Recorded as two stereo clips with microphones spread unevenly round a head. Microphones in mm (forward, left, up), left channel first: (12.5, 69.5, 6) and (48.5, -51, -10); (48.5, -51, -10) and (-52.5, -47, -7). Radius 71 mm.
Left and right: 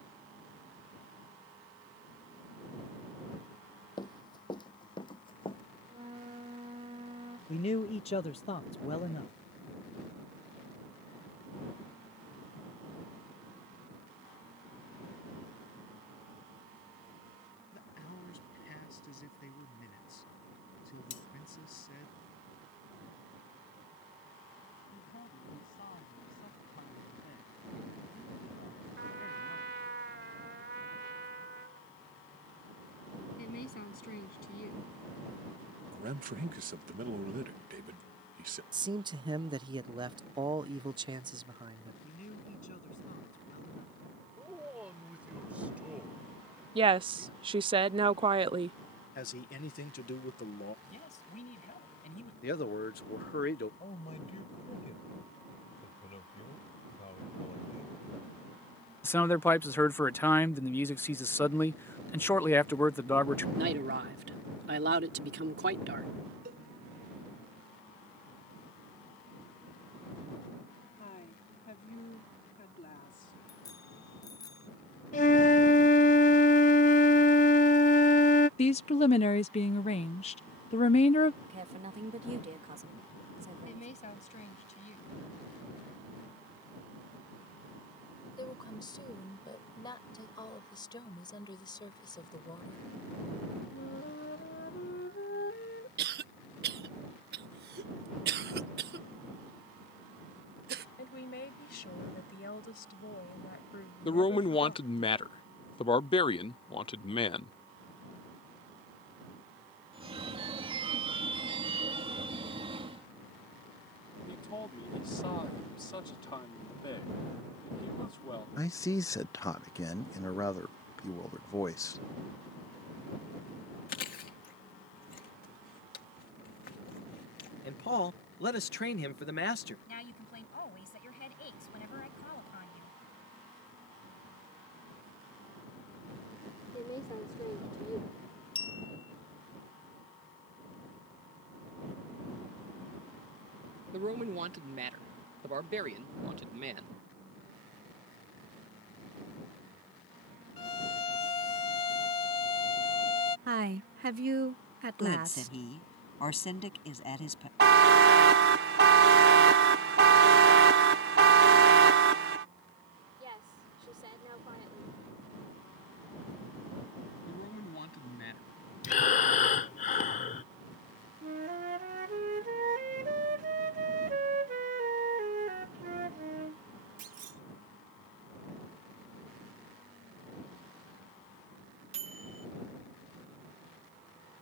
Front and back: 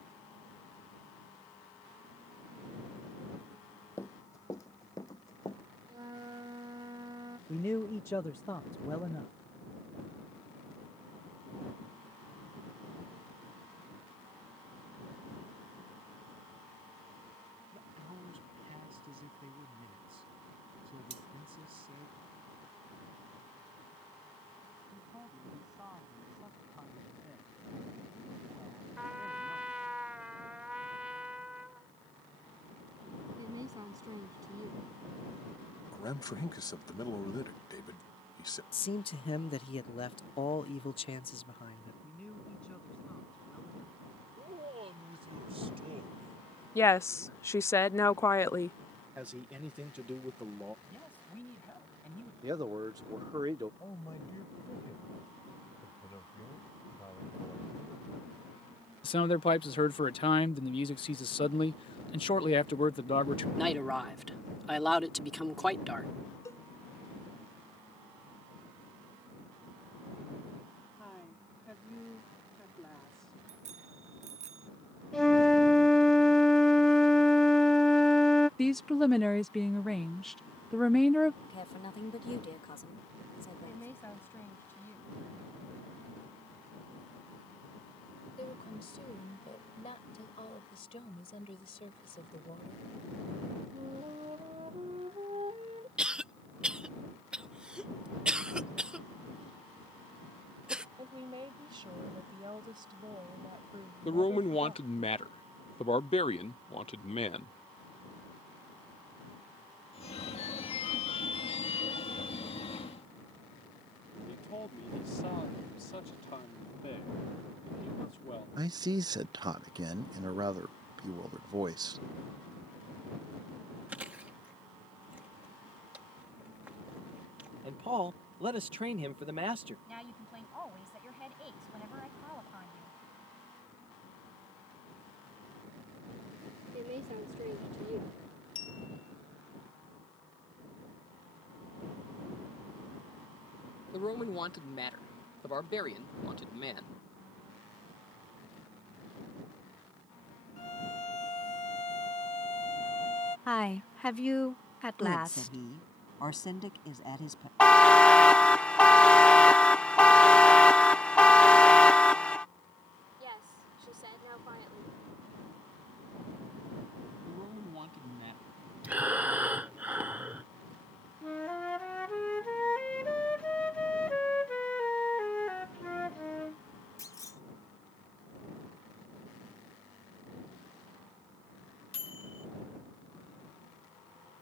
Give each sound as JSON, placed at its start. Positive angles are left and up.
{"t": 4.0, "sound": "running footsteps", "azimuth_deg": 65}
{"t": 5.9, "sound": "a flute", "azimuth_deg": -135}
{"t": 7.5, "sound": "a man speaking", "azimuth_deg": 70}
{"t": 17.7, "sound": "a man speaking", "azimuth_deg": 125}
{"t": 21.1, "sound": "cutlery clinking", "azimuth_deg": 140}
{"t": 24.9, "sound": "a man speaking", "azimuth_deg": 90}
{"t": 29.0, "sound": "a trumpet", "azimuth_deg": -105}
{"t": 33.4, "sound": "a woman speaking", "azimuth_deg": 110}
{"t": 35.9, "sound": "a man speaking", "azimuth_deg": -55}
{"t": 38.7, "sound": "a man speaking", "azimuth_deg": -20}
{"t": 42.0, "sound": "a man speaking", "azimuth_deg": 80}
{"t": 44.4, "sound": "a man speaking", "azimuth_deg": -160}
{"t": 46.8, "sound": "a woman speaking", "azimuth_deg": -45}
{"t": 49.1, "sound": "a man speaking", "azimuth_deg": 95}
{"t": 50.9, "sound": "a man speaking", "azimuth_deg": 75}
{"t": 52.4, "sound": "a man speaking", "azimuth_deg": 110}
{"t": 53.8, "sound": "a man speaking", "azimuth_deg": 70}
{"t": 59.0, "sound": "a man speaking", "azimuth_deg": 40}
{"t": 63.6, "sound": "a man speaking", "azimuth_deg": -95}
{"t": 66.5, "sound": "a cowbell", "azimuth_deg": -65}
{"t": 71.0, "sound": "a woman speaking", "azimuth_deg": 85}
{"t": 73.5, "sound": "a bicycle bell", "azimuth_deg": 170}
{"t": 75.1, "sound": "a flute", "azimuth_deg": 85}
{"t": 78.6, "sound": "a woman speaking", "azimuth_deg": 85}
{"t": 81.4, "sound": "a woman speaking", "azimuth_deg": -35}
{"t": 83.7, "sound": "a woman speaking", "azimuth_deg": 75}
{"t": 88.4, "sound": "a woman speaking", "azimuth_deg": 50}
{"t": 93.7, "sound": "a flute", "azimuth_deg": 120}
{"t": 96.0, "sound": "a cough", "azimuth_deg": -100}
{"t": 101.0, "sound": "a woman speaking", "azimuth_deg": 115}
{"t": 104.0, "sound": "a man speaking", "azimuth_deg": 55}
{"t": 109.9, "sound": "a phone ringing", "azimuth_deg": -25}
{"t": 114.3, "sound": "a man speaking", "azimuth_deg": 50}
{"t": 118.6, "sound": "a man speaking", "azimuth_deg": 155}
{"t": 123.9, "sound": "chewing", "azimuth_deg": 100}
{"t": 127.6, "sound": "a man speaking", "azimuth_deg": 120}
{"t": 129.9, "sound": "a woman speaking", "azimuth_deg": 90}
{"t": 136.7, "sound": "a woman speaking", "azimuth_deg": 170}
{"t": 138.6, "sound": "a clink", "azimuth_deg": 55}
{"t": 143.9, "sound": "a man speaking", "azimuth_deg": -45}
{"t": 150.6, "sound": "a violin", "azimuth_deg": 60}
{"t": 153.5, "sound": "a woman speaking", "azimuth_deg": -80}
{"t": 155.0, "sound": "a woman speaking", "azimuth_deg": 65}
{"t": 157.6, "sound": "a buzzer", "azimuth_deg": -80}
{"t": 163.2, "sound": "a woman speaking", "azimuth_deg": -140}
{"t": 167.3, "sound": "a man speaking", "azimuth_deg": 125}
{"t": 168.8, "sound": "breathing", "azimuth_deg": 100}
{"t": 171.2, "sound": "a flute", "azimuth_deg": -80}
{"t": 177.0, "sound": "a clunk", "azimuth_deg": -60}
{"t": 181.9, "sound": "a microwave", "azimuth_deg": -30}